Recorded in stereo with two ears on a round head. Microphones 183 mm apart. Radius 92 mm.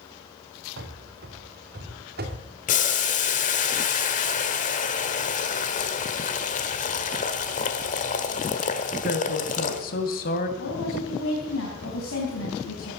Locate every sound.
0.8 s running footsteps: 65° right (ahead or behind), 2 m; by 2.5 s 50° right (ahead or behind), 3 m
2.7 s boiling: 40° left (ahead or behind), 1.5 m
9.0 s a woman speaking: 45° left (ahead or behind), 2.5 m
10.6 s a woman speaking: 75° left (ahead or behind), 3.5 m